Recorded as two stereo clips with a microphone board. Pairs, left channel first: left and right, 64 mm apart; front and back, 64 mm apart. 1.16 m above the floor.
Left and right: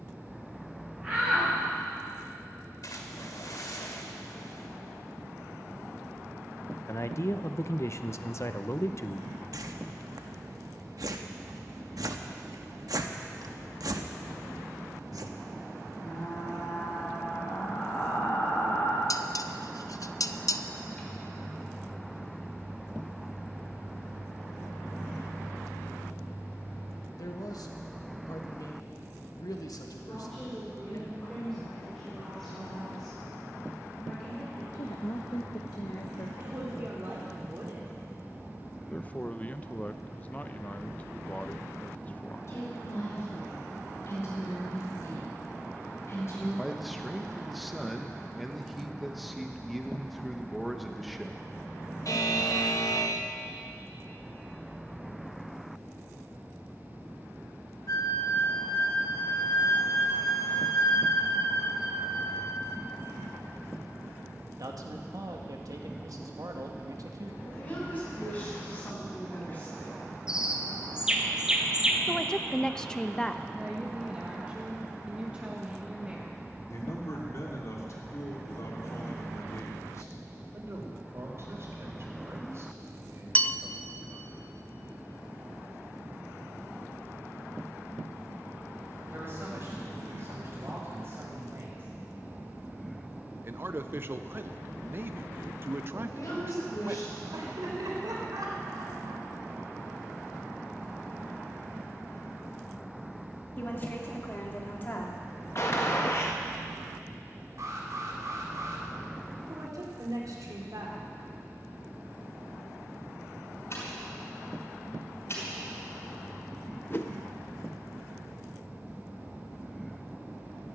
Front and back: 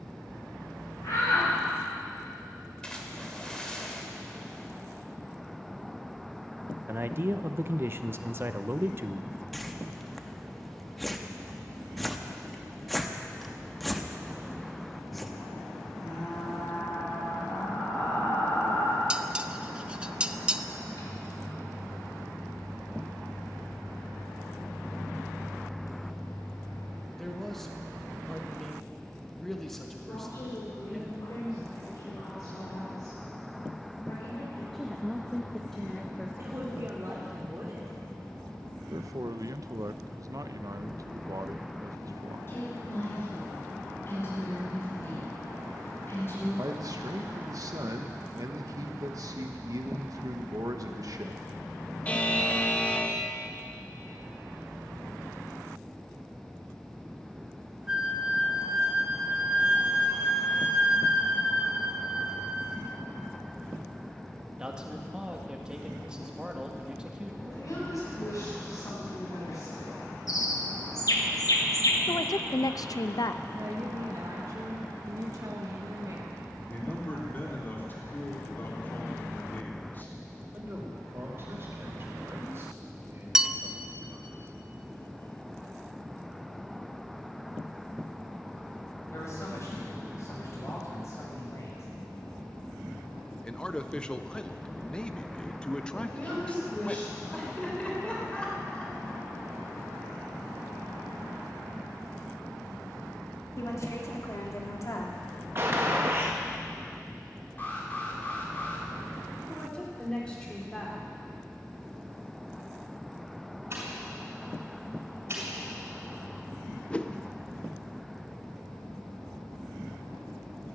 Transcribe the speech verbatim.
An idea of the conditions inside a loaded tube There was hardly really such a person. Therefore, the intellect is not united to the body that is born. By the strength of the sun, and the heat that seep even through the boards of the ship. Ducks in the pod could have taken Missus Martle and executed her. So I took the next train back. Now you imagine, can you tell me your name? They numbered men enough to go without calling their names. A number of foxes catch mice, and There was so much to do, so much to walk, and so many things. An artificial island may be made to attract ducks. Wait. He went straight to the Clarendon Hotel. So I took the next train back.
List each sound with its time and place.
1.0 s a shout: 15° right, 7.5 m
2.8 s a splash: 75° left, 2.0 m
6.9 s a man speaking: 130° left, 0.7 m
9.5 s a whoosh: 90° right, 1.0 m
16.0 s frying: 25° left, 6.5 m
19.1 s dishes clattering: 105° left, 0.5 m
21.0 s a microwave: 20° left, 3.5 m
27.2 s a man speaking: 85° left, 1.5 m
30.1 s a woman speaking: 5° left, 4.5 m
34.7 s a woman speaking: 85° left, 1.1 m
36.4 s a woman speaking: 140° right, 3 m
38.9 s a man speaking: 155° left, 0.6 m
42.5 s a woman speaking: 45° left, 7 m
46.6 s a man speaking: straight behind, 1.4 m
52.0 s a buzzer: 65° left, 1.4 m
57.9 s a flute: 105° left, 1.8 m
64.6 s a man speaking: 105° right, 1.9 m
67.4 s a woman speaking: 25° left, 7 m
70.3 s a bird: 15° right, 1.7 m
72.1 s a woman speaking: 10° left, 0.7 m
73.5 s a woman speaking: 160° right, 1.7 m
76.7 s a man speaking: 55° left, 3 m
80.5 s a man speaking: 130° right, 4 m
83.3 s a bell: 115° left, 0.5 m
89.1 s a man speaking: 40° right, 6 m
93.4 s a man speaking: 70° right, 0.7 m
96.0 s a woman speaking: 65° left, 5 m
97.3 s laughter: 75° right, 4 m
103.6 s a woman speaking: 35° left, 2.5 m
105.5 s a gunshot: 130° left, 1.6 m
107.6 s an alarm: 60° right, 3 m
109.5 s a woman speaking: 75° right, 4 m
113.7 s a pop: 135° left, 5.5 m
116.9 s a whoosh: 65° left, 0.6 m